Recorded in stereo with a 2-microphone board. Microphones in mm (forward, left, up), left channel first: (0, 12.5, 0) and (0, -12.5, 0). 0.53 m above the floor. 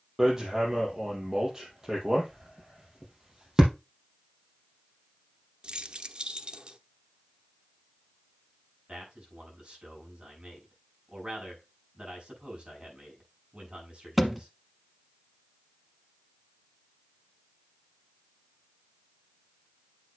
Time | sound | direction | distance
0.2 | hammering | 20° right (ahead or behind) | 4.5 m
5.6 | keys jangling | 35° right (ahead or behind) | 0.8 m
8.9 | a man speaking | 40° right (ahead or behind) | 6 m
14.2 | a thud | 5° right (ahead or behind) | 1.2 m